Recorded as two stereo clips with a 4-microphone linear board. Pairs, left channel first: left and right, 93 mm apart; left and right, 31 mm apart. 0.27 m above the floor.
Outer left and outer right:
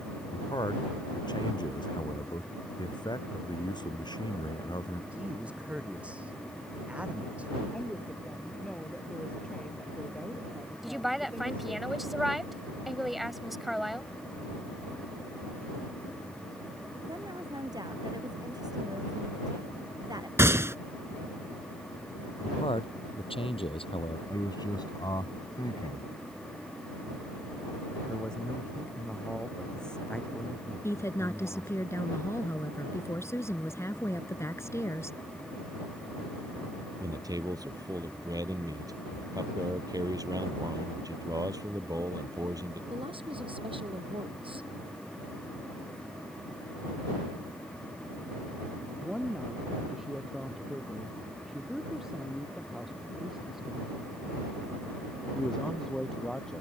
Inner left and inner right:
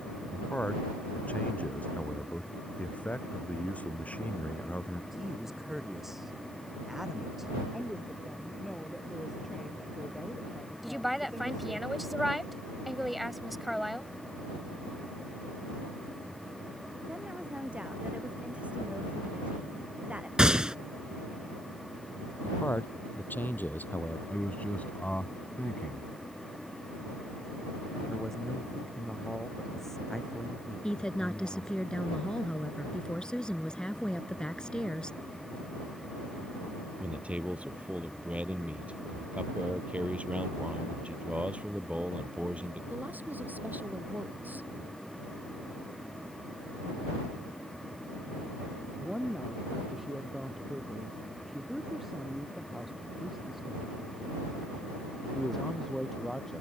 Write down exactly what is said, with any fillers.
In part, it changes, however, the effect of the use of machinery and other... He was courteous, adamant. Hundreds of them know that there is a train that goes out at five. Did you buy that fine piano which has arrived? Angrily asked Miss Carlyle. Then there was no doubt that it was interesting that it In part, the changes, however, it was just uh thinking. There was no heat in the hall, but the stifling heat. Heath had not disappeared down the hall, however, before Susan was halfway up the back stairs. When the tables are full of bread and meat, the cupbearer carries round wine, which he draws from the bowl and pours into... The lust was of special importance. One night after she had gone to her room, she heard her son leave the house with hasty steps. He was on his way to Rochester.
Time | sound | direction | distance
0.3 | a man speaking | 50° left (ahead or behind) | ?
5.1 | a man speaking | 10° right (ahead or behind) | ?
7.7 | a woman speaking | 10° left (ahead or behind) | ?
10.8 | a woman speaking | centre (ahead or behind) | ?
17.1 | a woman speaking | 45° right (ahead or behind) | ?
20.4 | a gunshot | 25° right (ahead or behind) | ?
22.4 | a man speaking | 80° left | ?
24.3 | a man speaking | 50° left (ahead or behind) | ?
28.1 | a man speaking | 10° left (ahead or behind) | ?
30.8 | a woman speaking | 30° left (ahead or behind) | ?
37.0 | a man speaking | 45° right (ahead or behind) | ?
42.9 | a woman speaking | 70° right (ahead or behind) | ?
49.0 | a woman speaking | 5° right (ahead or behind) | ?
55.4 | a man speaking | 5° left (ahead or behind) | ?